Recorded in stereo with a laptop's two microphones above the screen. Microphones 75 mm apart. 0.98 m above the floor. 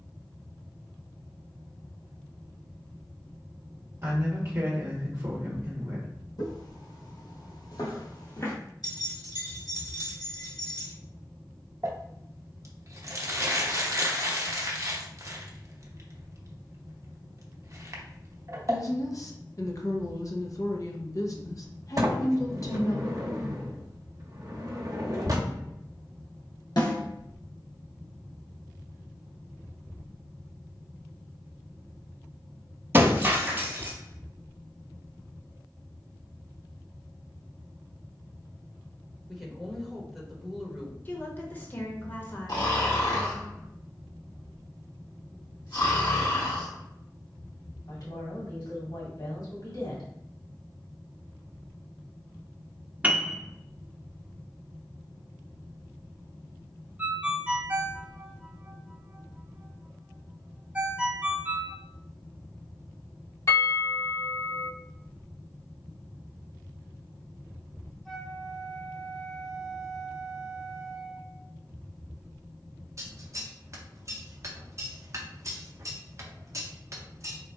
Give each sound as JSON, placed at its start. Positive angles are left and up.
{"t": 4.0, "sound": "a man speaking", "side_deg": -35, "distance_m": 1.0}
{"t": 6.4, "sound": "footsteps", "side_deg": 60, "distance_m": 2.0}
{"t": 8.8, "sound": "keys jangling", "side_deg": 65, "distance_m": 2.0}
{"t": 11.8, "sound": "crumpling", "side_deg": -45, "distance_m": 0.6}
{"t": 18.7, "sound": "a woman speaking", "side_deg": 50, "distance_m": 0.8}
{"t": 22.0, "sound": "a sliding door", "side_deg": -50, "distance_m": 0.9}
{"t": 26.8, "sound": "a snare drum", "side_deg": 70, "distance_m": 2.0}
{"t": 32.9, "sound": "breaking glass", "side_deg": -30, "distance_m": 1.2}
{"t": 39.3, "sound": "a woman speaking", "side_deg": 0, "distance_m": 1.0}
{"t": 41.0, "sound": "a woman speaking", "side_deg": 25, "distance_m": 1.2}
{"t": 42.5, "sound": "snoring", "side_deg": 65, "distance_m": 1.4}
{"t": 47.9, "sound": "a woman speaking", "side_deg": 60, "distance_m": 2.0}
{"t": 53.0, "sound": "a piano", "side_deg": -20, "distance_m": 0.9}
{"t": 57.0, "sound": "a ringtone", "side_deg": -20, "distance_m": 0.6}
{"t": 63.5, "sound": "a bell", "side_deg": 45, "distance_m": 1.5}
{"t": 68.0, "sound": "a flute", "side_deg": 5, "distance_m": 0.8}
{"t": 73.0, "sound": "scissors", "side_deg": -40, "distance_m": 0.5}